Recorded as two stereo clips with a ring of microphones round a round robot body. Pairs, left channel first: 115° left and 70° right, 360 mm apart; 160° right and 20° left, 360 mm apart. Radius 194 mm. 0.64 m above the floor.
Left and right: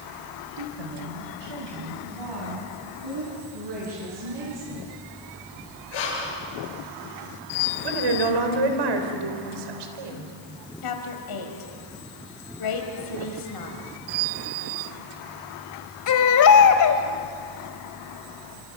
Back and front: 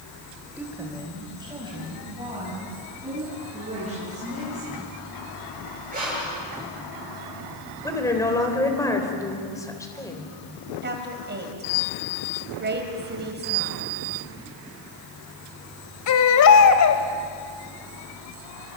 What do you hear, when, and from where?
0.6 s a woman speaking: 65° right, 2.5 m; by 4.9 s 50° right, 9 m
5.9 s breathing: 95° left, 9.5 m
7.8 s a woman speaking: 75° right, 3.5 m
10.8 s a woman speaking: 85° left, 4 m
16.1 s a baby crying: 155° left, 1.6 m